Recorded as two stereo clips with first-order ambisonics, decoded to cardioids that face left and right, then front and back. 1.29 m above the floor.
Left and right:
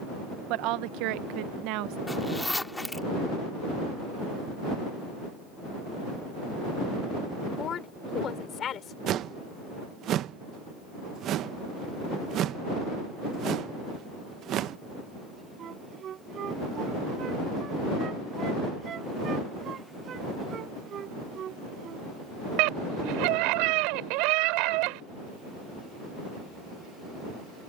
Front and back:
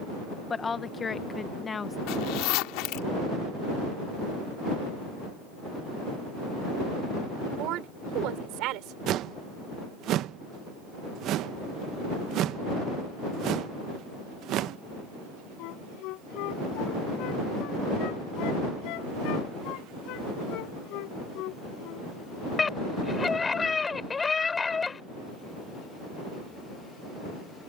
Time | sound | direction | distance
0.5 | a woman speaking | 70° right | ?
2.1 | a zipper | 5° left | ?
7.6 | a woman speaking | 150° left | ?
9.1 | a whoosh | 140° right | ?
15.6 | a flute | 30° right | ?
22.6 | a scream | 75° right | ?